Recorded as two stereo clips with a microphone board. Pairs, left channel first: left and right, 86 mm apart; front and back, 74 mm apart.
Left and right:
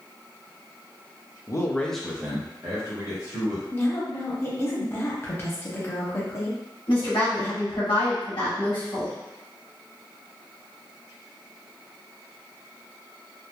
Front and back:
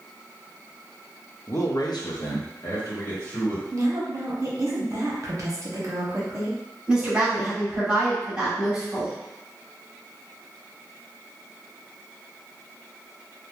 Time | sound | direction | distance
1.5 | a man speaking | 45° left | 0.6 m
3.7 | a woman speaking | 145° left | 0.8 m
6.9 | a woman speaking | 100° left | 1.4 m